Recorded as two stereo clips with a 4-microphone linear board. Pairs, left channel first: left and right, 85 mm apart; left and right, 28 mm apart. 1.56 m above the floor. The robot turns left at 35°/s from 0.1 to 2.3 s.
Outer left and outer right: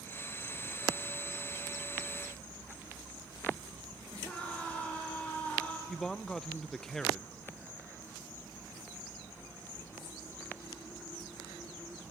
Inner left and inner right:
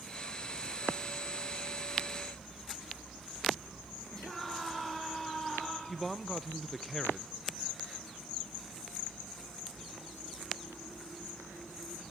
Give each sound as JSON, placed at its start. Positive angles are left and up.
{"t": 4.2, "sound": "a scream", "side_deg": 15, "distance_m": 3.0}
{"t": 5.9, "sound": "a man speaking", "side_deg": 5, "distance_m": 0.8}